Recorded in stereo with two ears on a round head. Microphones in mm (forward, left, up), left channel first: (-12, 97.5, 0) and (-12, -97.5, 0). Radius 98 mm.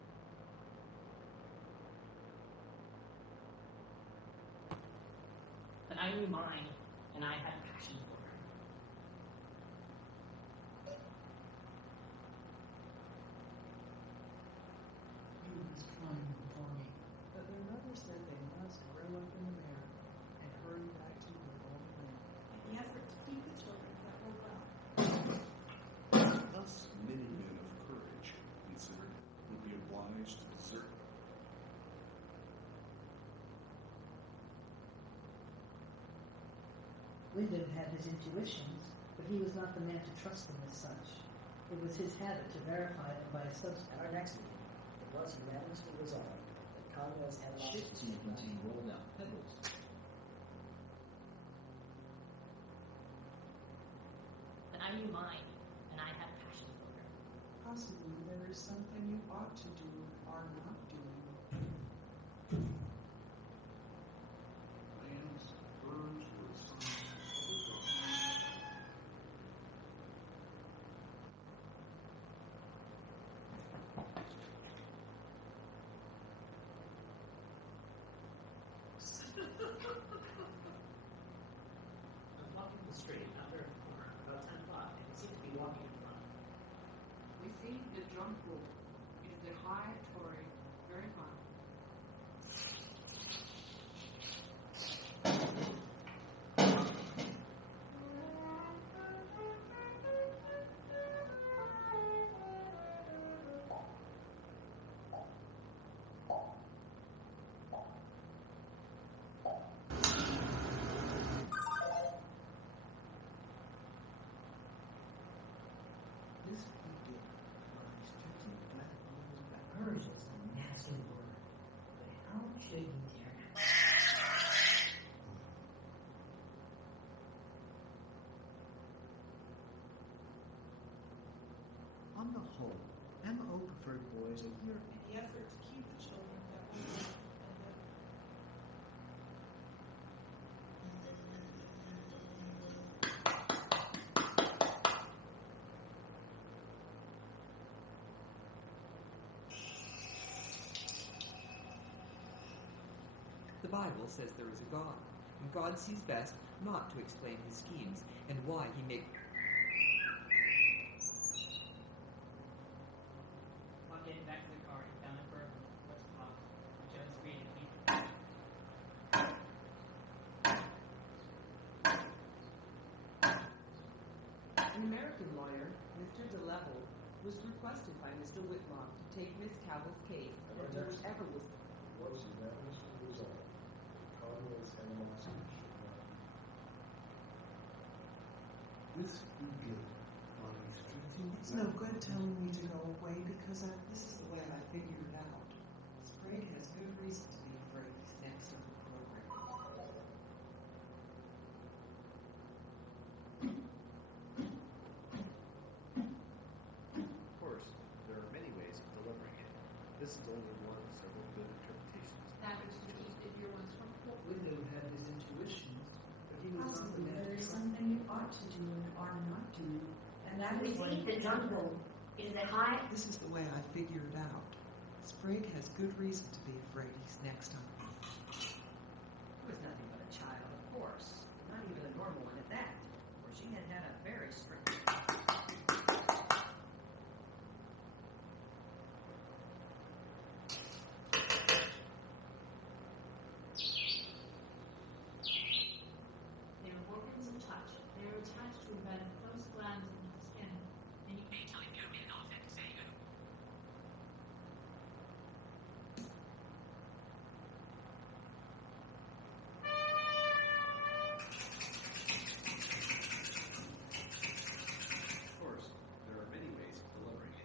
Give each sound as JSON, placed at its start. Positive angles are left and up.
{"t": 5.9, "sound": "a woman speaking", "side_deg": 5, "distance_m": 1.7}
{"t": 10.9, "sound": "a cowbell", "side_deg": -25, "distance_m": 3.5}
{"t": 15.4, "sound": "a woman speaking", "side_deg": -20, "distance_m": 1.8}
{"t": 17.3, "sound": "a woman speaking", "side_deg": 20, "distance_m": 1.0}
{"t": 22.5, "sound": "a woman speaking", "side_deg": 20, "distance_m": 1.6}
{"t": 25.0, "sound": "a thud", "side_deg": 65, "distance_m": 3.0}
{"t": 26.5, "sound": "a man speaking", "side_deg": -30, "distance_m": 0.9}
{"t": 37.3, "sound": "a man speaking", "side_deg": 15, "distance_m": 1.2}
{"t": 43.9, "sound": "a man speaking", "side_deg": -45, "distance_m": 1.3}
{"t": 47.6, "sound": "a man speaking", "side_deg": 20, "distance_m": 1.0}
{"t": 49.6, "sound": "crumpling", "side_deg": -15, "distance_m": 0.6}
{"t": 54.7, "sound": "a woman speaking", "side_deg": -55, "distance_m": 1.0}
{"t": 57.6, "sound": "a woman speaking", "side_deg": -5, "distance_m": 2.0}
{"t": 61.5, "sound": "a thud", "side_deg": 60, "distance_m": 2.5}
{"t": 64.9, "sound": "a man speaking", "side_deg": 75, "distance_m": 2.5}
{"t": 66.8, "sound": "a squeak", "side_deg": 0, "distance_m": 2.5}
{"t": 73.5, "sound": "running footsteps", "side_deg": 15, "distance_m": 2.0}
{"t": 79.0, "sound": "a giggle", "side_deg": 65, "distance_m": 1.4}
{"t": 82.4, "sound": "a man speaking", "side_deg": 40, "distance_m": 2.5}
{"t": 87.4, "sound": "a woman speaking", "side_deg": -40, "distance_m": 1.7}
{"t": 92.4, "sound": "footsteps", "side_deg": 15, "distance_m": 2.0}
{"t": 95.2, "sound": "a thud", "side_deg": 0, "distance_m": 2.0}
{"t": 97.9, "sound": "a flute", "side_deg": 80, "distance_m": 1.5}
{"t": 103.7, "sound": "a pop", "side_deg": 50, "distance_m": 1.9}
{"t": 109.9, "sound": "a crack", "side_deg": -65, "distance_m": 1.1}
{"t": 111.5, "sound": "a ringtone", "side_deg": 55, "distance_m": 0.9}
{"t": 116.4, "sound": "a man speaking", "side_deg": 55, "distance_m": 1.2}
{"t": 119.7, "sound": "a man speaking", "side_deg": 10, "distance_m": 3.5}
{"t": 123.5, "sound": "a shout", "side_deg": 15, "distance_m": 4.0}
{"t": 125.2, "sound": "breathing", "side_deg": -15, "distance_m": 1.3}
{"t": 132.2, "sound": "a man speaking", "side_deg": 60, "distance_m": 0.8}
{"t": 134.9, "sound": "a woman speaking", "side_deg": 35, "distance_m": 4.0}
{"t": 136.7, "sound": "a zipper", "side_deg": 5, "distance_m": 3.0}
{"t": 140.8, "sound": "a guitar", "side_deg": 55, "distance_m": 1.9}
{"t": 143.0, "sound": "a clap", "side_deg": 20, "distance_m": 0.7}
{"t": 149.5, "sound": "a running tap", "side_deg": 60, "distance_m": 1.0}
{"t": 153.6, "sound": "a woman speaking", "side_deg": 30, "distance_m": 0.7}
{"t": 159.1, "sound": "a bird", "side_deg": 20, "distance_m": 1.1}
{"t": 163.9, "sound": "a man speaking", "side_deg": -5, "distance_m": 1.4}
{"t": 167.9, "sound": "hammering", "side_deg": -45, "distance_m": 1.2}
{"t": 174.7, "sound": "a woman speaking", "side_deg": 20, "distance_m": 1.0}
{"t": 180.5, "sound": "a man speaking", "side_deg": 30, "distance_m": 3.5}
{"t": 185.2, "sound": "a cupboard door", "side_deg": 35, "distance_m": 4.0}
{"t": 188.9, "sound": "a man speaking", "side_deg": 15, "distance_m": 2.0}
{"t": 191.3, "sound": "a woman speaking", "side_deg": 15, "distance_m": 1.4}
{"t": 193.9, "sound": "a woman speaking", "side_deg": 35, "distance_m": 1.7}
{"t": 199.3, "sound": "a ringtone", "side_deg": -10, "distance_m": 2.5}
{"t": 203.4, "sound": "a whoosh", "side_deg": 85, "distance_m": 3.0}
{"t": 207.4, "sound": "a man speaking", "side_deg": 40, "distance_m": 0.8}
{"t": 212.3, "sound": "a woman speaking", "side_deg": 40, "distance_m": 1.5}
{"t": 214.2, "sound": "a man speaking", "side_deg": 60, "distance_m": 3.0}
{"t": 216.5, "sound": "a woman speaking", "side_deg": 25, "distance_m": 4.5}
{"t": 220.6, "sound": "a woman speaking", "side_deg": 10, "distance_m": 3.0}
{"t": 222.9, "sound": "a woman speaking", "side_deg": 65, "distance_m": 0.9}
{"t": 227.8, "sound": "a rattle", "side_deg": 30, "distance_m": 1.6}
{"t": 229.4, "sound": "a man speaking", "side_deg": -50, "distance_m": 1.3}
{"t": 234.7, "sound": "a clap", "side_deg": 15, "distance_m": 0.8}
{"t": 240.5, "sound": "tapping", "side_deg": -15, "distance_m": 1.6}
{"t": 243.6, "sound": "a bird", "side_deg": 50, "distance_m": 1.8}
{"t": 246.6, "sound": "a woman speaking", "side_deg": 20, "distance_m": 2.5}
{"t": 251.3, "sound": "whispering", "side_deg": -70, "distance_m": 0.7}
{"t": 256.0, "sound": "a snare drum", "side_deg": 45, "distance_m": 0.7}
{"t": 259.6, "sound": "a trumpet", "side_deg": 30, "distance_m": 3.5}
{"t": 261.2, "sound": "scissors", "side_deg": 40, "distance_m": 1.4}
{"t": 265.4, "sound": "a man speaking", "side_deg": 55, "distance_m": 1.5}